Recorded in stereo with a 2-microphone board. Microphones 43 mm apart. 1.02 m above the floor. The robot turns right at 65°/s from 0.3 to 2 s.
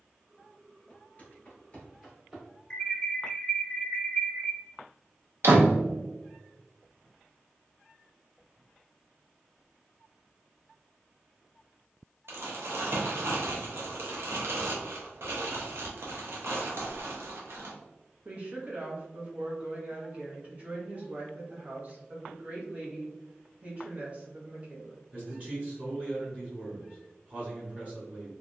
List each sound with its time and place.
0.9 s footsteps: 30° left (ahead or behind), 1.1 m; by 2.4 s 5° right (ahead or behind), 1.4 m
2.7 s an alarm: 20° left (ahead or behind), 0.8 m
5.4 s a door slam: 60° right (ahead or behind), 0.5 m
12.3 s crumpling: 65° right (ahead or behind), 0.7 m
18.2 s a woman speaking: 35° right (ahead or behind), 1.0 m
25.1 s a man speaking: 30° right (ahead or behind), 1.2 m